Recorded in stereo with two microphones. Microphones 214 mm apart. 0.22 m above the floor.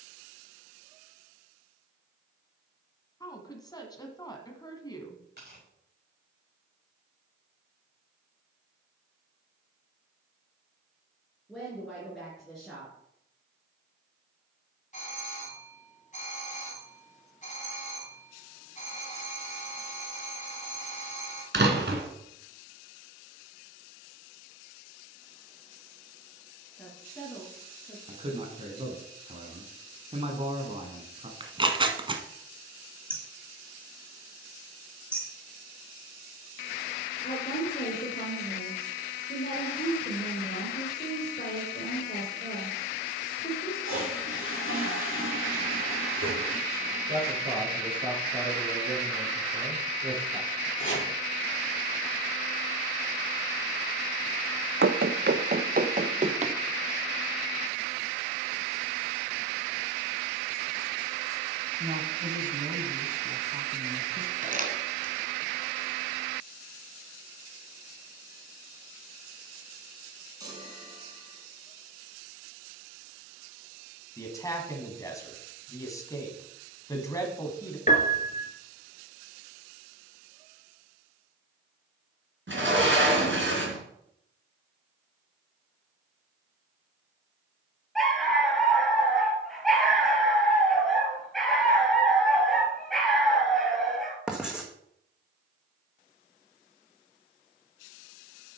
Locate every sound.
3.2 s a woman speaking: 20° left (ahead or behind), 1.8 m
5.4 s tearing paper: 50° right (ahead or behind), 6.5 m
11.5 s a woman speaking: centre (ahead or behind), 3.5 m
14.9 s a doorbell: 35° left (ahead or behind), 2 m
21.5 s a door slam: 55° right (ahead or behind), 2 m
26.8 s a woman speaking: 5° left (ahead or behind), 4 m
28.1 s a man speaking: 30° right (ahead or behind), 2 m
31.4 s tearing paper: 25° right (ahead or behind), 0.9 m
33.1 s hammering: 5° left (ahead or behind), 2.5 m
37.2 s a woman speaking: 40° left (ahead or behind), 3 m
43.8 s a toilet flushing: 75° right (ahead or behind), 6 m
47.1 s a man speaking: 40° right (ahead or behind), 4.5 m
50.8 s chopping: 65° left (ahead or behind), 3.5 m
54.8 s running footsteps: 65° right (ahead or behind), 0.8 m; by 56.5 s 30° right (ahead or behind), 1.5 m
61.8 s a man speaking: 35° right (ahead or behind), 1.4 m
64.4 s crumpling: 40° right (ahead or behind), 1.5 m
70.4 s a chime: 20° right (ahead or behind), 2.0 m
74.2 s a man speaking: 15° left (ahead or behind), 2.0 m
77.9 s a piano: 40° left (ahead or behind), 1.5 m
82.5 s a sliding door: 65° right (ahead or behind), 3 m
88.0 s a dog barking: centre (ahead or behind), 2.0 m
94.3 s writing: 5° right (ahead or behind), 2 m